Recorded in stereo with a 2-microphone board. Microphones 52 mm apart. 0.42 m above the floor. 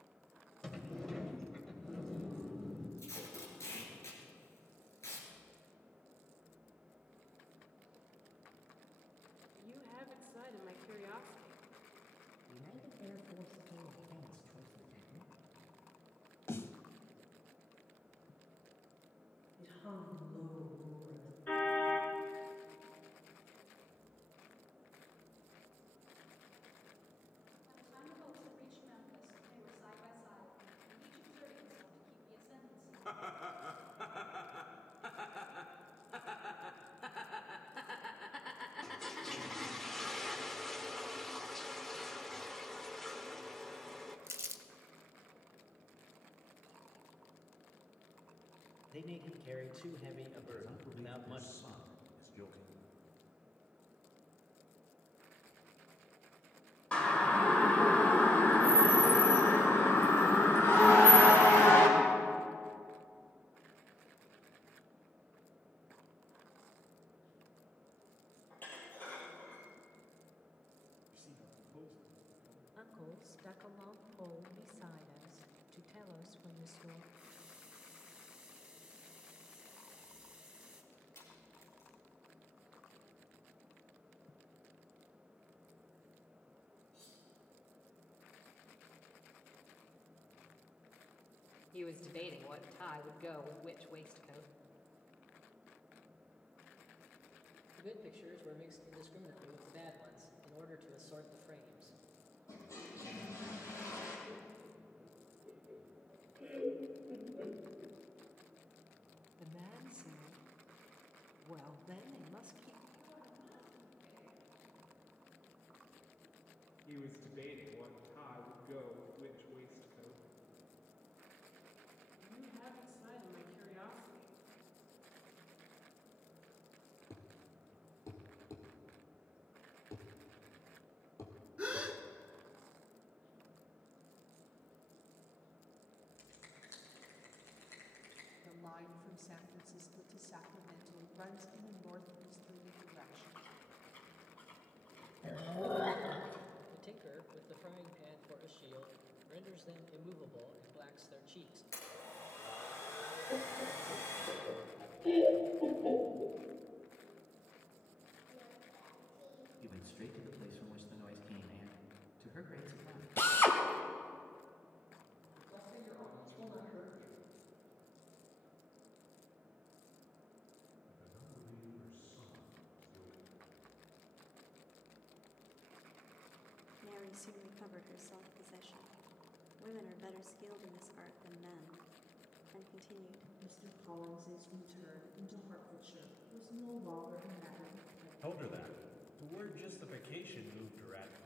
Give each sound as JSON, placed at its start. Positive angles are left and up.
{"t": 0.6, "sound": "a sliding door", "side_deg": 10, "distance_m": 2.0}
{"t": 3.0, "sound": "tape being pulled", "side_deg": 65, "distance_m": 3.5}
{"t": 9.5, "sound": "a woman speaking", "side_deg": -30, "distance_m": 1.2}
{"t": 12.5, "sound": "a man speaking", "side_deg": 20, "distance_m": 1.9}
{"t": 16.5, "sound": "a snare drum", "side_deg": 55, "distance_m": 0.5}
{"t": 19.6, "sound": "a woman speaking", "side_deg": 15, "distance_m": 6.5}
{"t": 21.5, "sound": "a car horn", "side_deg": 30, "distance_m": 2.5}
{"t": 27.7, "sound": "a woman speaking", "side_deg": 0, "distance_m": 7.5}
{"t": 33.0, "sound": "laughter", "side_deg": 5, "distance_m": 1.1}
{"t": 38.8, "sound": "a toilet flushing", "side_deg": 5, "distance_m": 0.9}
{"t": 44.3, "sound": "crumpling", "side_deg": -60, "distance_m": 0.8}
{"t": 48.9, "sound": "a man speaking", "side_deg": -10, "distance_m": 1.4}
{"t": 50.4, "sound": "a man speaking", "side_deg": 65, "distance_m": 2.5}
{"t": 56.9, "sound": "a siren", "side_deg": 25, "distance_m": 2.5}
{"t": 68.5, "sound": "dishes clattering", "side_deg": 40, "distance_m": 7.0}
{"t": 71.1, "sound": "a man speaking", "side_deg": -25, "distance_m": 2.0}
{"t": 72.8, "sound": "a woman speaking", "side_deg": -5, "distance_m": 1.2}
{"t": 77.1, "sound": "a running tap", "side_deg": -15, "distance_m": 2.5}
{"t": 80.9, "sound": "crushing", "side_deg": 65, "distance_m": 6.5}
{"t": 86.9, "sound": "cutlery clinking", "side_deg": 10, "distance_m": 7.0}
{"t": 91.7, "sound": "a man speaking", "side_deg": 25, "distance_m": 1.0}
{"t": 97.8, "sound": "a man speaking", "side_deg": -15, "distance_m": 1.4}
{"t": 102.5, "sound": "a toilet flushing", "side_deg": 80, "distance_m": 3.5}
{"t": 104.3, "sound": "laughter", "side_deg": -20, "distance_m": 1.5}
{"t": 109.4, "sound": "a woman speaking", "side_deg": -20, "distance_m": 1.0}
{"t": 112.9, "sound": "a woman speaking", "side_deg": -10, "distance_m": 8.0}
{"t": 116.8, "sound": "a man speaking", "side_deg": 55, "distance_m": 5.0}
{"t": 122.2, "sound": "a woman speaking", "side_deg": -5, "distance_m": 4.0}
{"t": 127.1, "sound": "a thud", "side_deg": 75, "distance_m": 2.0}
{"t": 131.6, "sound": "a gasp", "side_deg": -25, "distance_m": 1.2}
{"t": 136.2, "sound": "a finger snap", "side_deg": 70, "distance_m": 4.0}
{"t": 138.4, "sound": "a woman speaking", "side_deg": 5, "distance_m": 2.5}
{"t": 143.3, "sound": "chewing", "side_deg": 30, "distance_m": 1.7}
{"t": 146.7, "sound": "a man speaking", "side_deg": -15, "distance_m": 1.1}
{"t": 151.7, "sound": "a blender", "side_deg": 75, "distance_m": 7.0}
{"t": 153.3, "sound": "laughter", "side_deg": 0, "distance_m": 0.8}
{"t": 158.3, "sound": "singing", "side_deg": 15, "distance_m": 7.5}
{"t": 159.6, "sound": "a man speaking", "side_deg": 30, "distance_m": 3.5}
{"t": 163.2, "sound": "a drill", "side_deg": 50, "distance_m": 1.5}
{"t": 165.4, "sound": "a man speaking", "side_deg": 70, "distance_m": 8.0}
{"t": 170.9, "sound": "a man speaking", "side_deg": 50, "distance_m": 4.5}
{"t": 176.8, "sound": "a woman speaking", "side_deg": 0, "distance_m": 0.8}
{"t": 183.4, "sound": "a woman speaking", "side_deg": -25, "distance_m": 4.0}
{"t": 188.2, "sound": "a man speaking", "side_deg": 45, "distance_m": 1.6}